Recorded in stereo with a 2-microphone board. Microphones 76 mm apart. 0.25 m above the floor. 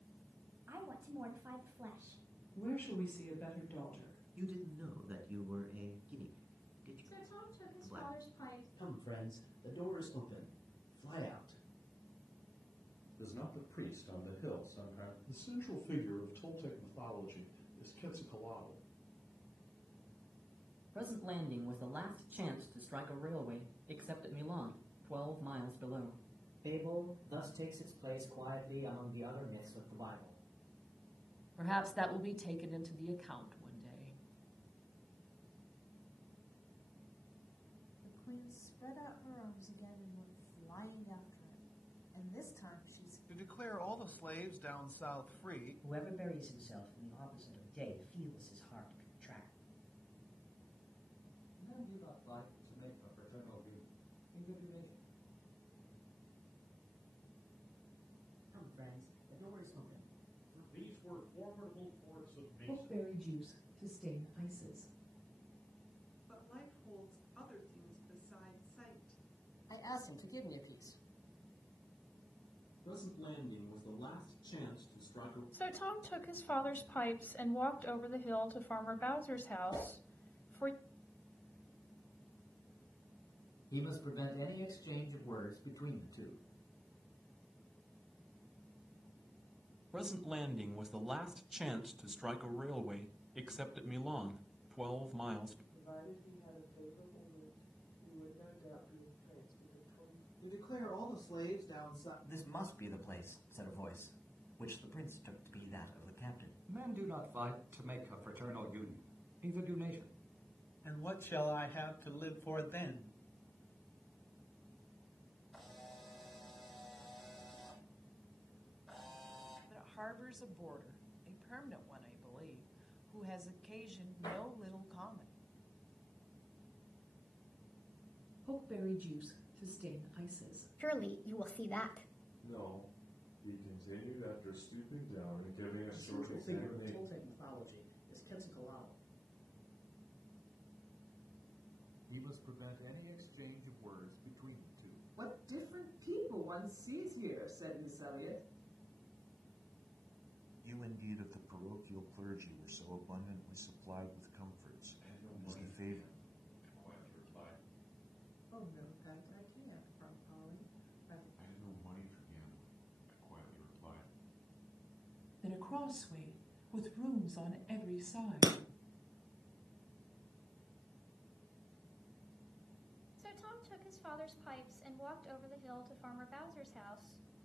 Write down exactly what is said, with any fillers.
I want to mortify the flesh. Where shall we see a better daughter? You didn't know that you were a guinea, did you? Sir Tom took his Black. father's pipe. Come, friends, the door is open. Fly out. Is not the priest on the hill somehow? The central figure of Toltec mythology is Quetzalcoatl. Present landing was the last chance to strike a railway, except at Milan, twelve miles below. Fable thus takes its place quietly among the other myths of the Bible. Perhaps that will be taken into the account one day. The queen spread out her arms again and went flying after him. And this time she's... To declare all the slaves down south free. Whoever buries himself in the opposite of day feels his heart contract. Men do not like to submit a fraternal view. Individuation. Come, friends, the door is open. These were formidable forts of Mason. Bookberry juice to stain ices. But life holds other things besides sight. I asked him to give me a piece. Pleasant Landing was the last chance to strike a... So Tom took his father's pipes and walked over the hill to Farmer Bowser's house. For he must prevent any exchange of words between the two. Pleasant Landing was the last chance to strike a railway, except at Milan, twelve miles. Provided he had a favorable route, he would no doubt be in place with the queen. You declare all the slaves down south. This must be the place, said a voice, which the prince took to be that of the captain. Men do not fight to make a fraternal union, neither do nations. And what shall I have to live for then? Harbors a border, a permanent one, I believe, who has occasioned no little comment. Pokeberry juice to stain ices. Surely you will see that. No. He continued after stooping down and giving a short examination. Toltec mythology is Quetzalcoatl. He must prevent any exchange of words between the two. What different people one sees here, said Miss Elliot. You indeed of the parochial clergy were so abundantly supplied with comforts as the favor. Oh no, thanks, I can't, from Polly. I had no money for gambling, I quietly replied. Then a crossway with rooms on every side. So Tom took his father's pipes and walked over the hill to Farmer Bowser's house.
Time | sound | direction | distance
0.7 | a woman speaking | 30° right (ahead or behind) | 1.7 m
2.5 | a woman speaking | 20° left (ahead or behind) | 5 m
4.4 | a man speaking | 20° right (ahead or behind) | 3 m
7.0 | a woman speaking | 55° left (ahead or behind) | 3.5 m
8.8 | a man speaking | 80° left | 5 m
13.2 | a man speaking | 40° left (ahead or behind) | 3.5 m
15.3 | a man speaking | 30° left (ahead or behind) | 5.5 m
20.9 | a man speaking | 25° right (ahead or behind) | 1.4 m
26.6 | a man speaking | 40° right (ahead or behind) | 5 m
31.6 | a woman speaking | 5° left (ahead or behind) | 1.3 m
38.0 | a woman speaking | 40° left (ahead or behind) | 1.9 m
43.3 | a man speaking | 20° left (ahead or behind) | 1.0 m
45.8 | a man speaking | 15° left (ahead or behind) | 1.7 m
51.6 | a man speaking | 45° left (ahead or behind) | 3.5 m
58.5 | a man speaking | 45° right (ahead or behind) | 3 m
60.7 | a man speaking | 25° left (ahead or behind) | 4.5 m
62.6 | a woman speaking | 5° left (ahead or behind) | 4 m
66.3 | a woman speaking | 10° left (ahead or behind) | 3.5 m
69.7 | a man speaking | 55° left (ahead or behind) | 1.5 m
72.8 | a man speaking | 70° left (ahead or behind) | 3.5 m
75.5 | a woman speaking | 25° left (ahead or behind) | 1.0 m
79.7 | a whoosh | 70° left (ahead or behind) | 7.5 m
83.7 | a man speaking | 50° left (ahead or behind) | 2.5 m
89.9 | a man speaking | 10° right (ahead or behind) | 1.2 m
95.7 | a woman speaking | 65° left (ahead or behind) | 7.5 m
100.4 | a man speaking | 55° left (ahead or behind) | 6 m
102.2 | a man speaking | 30° left (ahead or behind) | 2 m
106.7 | a man speaking | 25° right (ahead or behind) | 2.5 m
110.8 | a man speaking | 30° left (ahead or behind) | 1.4 m
115.5 | a camera shutter | 5° left (ahead or behind) | 6 m
119.7 | a woman speaking | 5° right (ahead or behind) | 1.3 m
124.2 | a door slam | 70° left (ahead or behind) | 5 m
128.4 | a woman speaking | 15° right (ahead or behind) | 2.5 m
130.8 | a woman speaking | 20° left (ahead or behind) | 0.9 m
132.4 | a man speaking | 65° left (ahead or behind) | 4 m
135.9 | a man speaking | 40° left (ahead or behind) | 3.5 m
142.1 | a man speaking | 50° right (ahead or behind) | 1.8 m
145.2 | a woman speaking | 50° right (ahead or behind) | 2.5 m
150.6 | a man speaking | 40° right (ahead or behind) | 1.3 m
155.0 | a man speaking | 15° left (ahead or behind) | 6.5 m
158.5 | a woman speaking | 50° left (ahead or behind) | 3 m
161.4 | a man speaking | 25° left (ahead or behind) | 1.5 m
165.4 | a woman speaking | 5° left (ahead or behind) | 1.6 m
168.4 | breaking glass | 60° right (ahead or behind) | 1.1 m
173.2 | a woman speaking | 5° right (ahead or behind) | 1.2 m